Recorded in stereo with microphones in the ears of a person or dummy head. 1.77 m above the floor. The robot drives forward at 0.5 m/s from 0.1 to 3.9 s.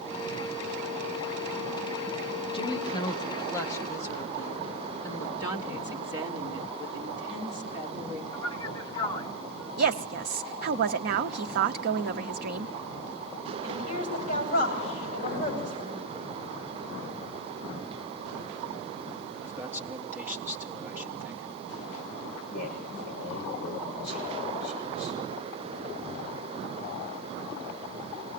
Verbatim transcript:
Jimmy Pendleton clutched his weapon, and Dantes examined it with intense admiration. Yes, yes. How was it now, he thought, going over his dream? Here's the garage. What about this room? I've got some limitations to it, I should think. Yeah.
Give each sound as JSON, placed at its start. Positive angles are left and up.
{"t": 2.5, "sound": "a woman speaking", "side_deg": 30, "distance_m": 0.7}
{"t": 5.4, "sound": "a woman speaking", "side_deg": -20, "distance_m": 1.5}
{"t": 8.3, "sound": "a man speaking", "side_deg": 25, "distance_m": 1.7}
{"t": 9.8, "sound": "a woman speaking", "side_deg": -55, "distance_m": 0.7}
{"t": 13.6, "sound": "a woman speaking", "side_deg": 40, "distance_m": 7.5}
{"t": 19.4, "sound": "a man speaking", "side_deg": -10, "distance_m": 1.7}
{"t": 22.5, "sound": "a man speaking", "side_deg": 55, "distance_m": 6.5}